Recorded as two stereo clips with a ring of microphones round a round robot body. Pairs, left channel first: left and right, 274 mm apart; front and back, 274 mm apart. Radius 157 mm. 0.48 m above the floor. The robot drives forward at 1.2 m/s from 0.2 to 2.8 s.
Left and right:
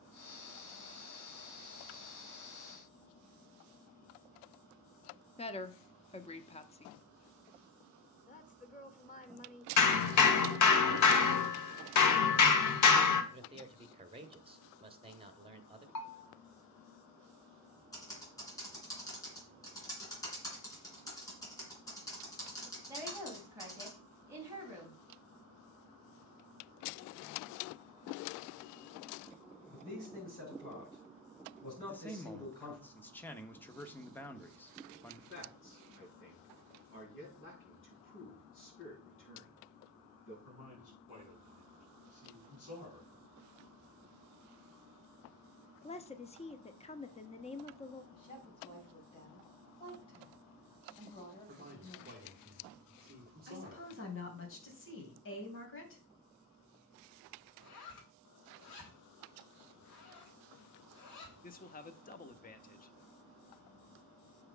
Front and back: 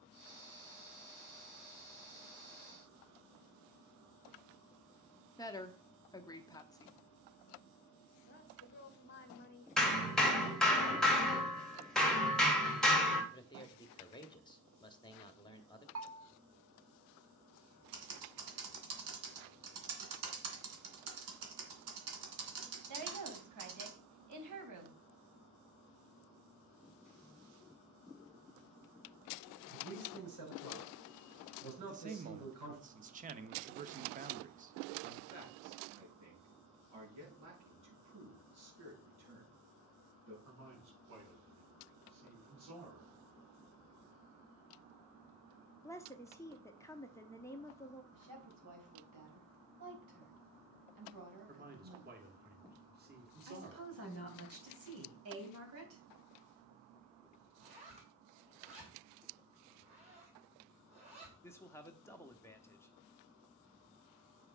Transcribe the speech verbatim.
Better, agreed Patsy. That's the girl for my money. But if they are to be courageous, must they not learn other... There he goes, cried Dick. In her room. Hastening seven o'clock. Was not the same moment since Channing was traversing the boundaries. And facts, I think, are yet lacking to prove the spirit return. Though her mind is quite open, seeing from Zara. Blessed is he that cometh in the name of the Lord. The shepherd's wife looked at her, liked her, and brought her. Her mind is quite open, seeing from Zara. I suppose I'm not much to see, eh, Margaret? This will have a double advantage.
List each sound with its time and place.
5.4 s a woman speaking: 60° left, 0.9 m
8.3 s a woman speaking: 35° left, 1.4 m
9.8 s hammering: 85° left, 1.5 m
13.3 s a man speaking: 50° right, 1.1 m
15.9 s a bell: 130° left, 0.6 m
17.9 s typing on a keyboard: 170° left, 2.5 m
22.9 s a woman speaking: 170° right, 3 m
29.7 s a man speaking: 165° left, 7.5 m
31.8 s a man speaking: 165° left, 0.7 m
35.3 s a man speaking: 140° left, 6.5 m
40.5 s a man speaking: 130° left, 5 m
45.8 s a woman speaking: 65° left, 0.9 m
48.1 s a woman speaking: 160° left, 3.5 m
51.5 s a man speaking: 135° right, 1.9 m
53.5 s a woman speaking: 140° left, 2.5 m
57.6 s a zipper: 115° left, 3 m
61.4 s a man speaking: 75° left, 0.9 m